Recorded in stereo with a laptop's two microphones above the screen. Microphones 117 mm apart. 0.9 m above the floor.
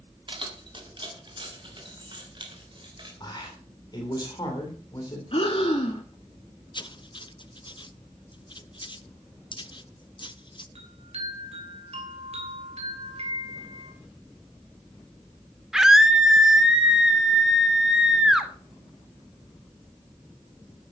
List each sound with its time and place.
0.3 s keys jangling: 45° right (ahead or behind), 1.3 m; by 3.1 s 40° right (ahead or behind), 3 m
3.2 s a man speaking: 35° left (ahead or behind), 3 m
5.3 s breathing: 50° left (ahead or behind), 1.3 m
6.7 s writing: 40° left (ahead or behind), 0.7 m
10.8 s a chime: 60° right (ahead or behind), 3 m
15.7 s a scream: 5° right (ahead or behind), 2 m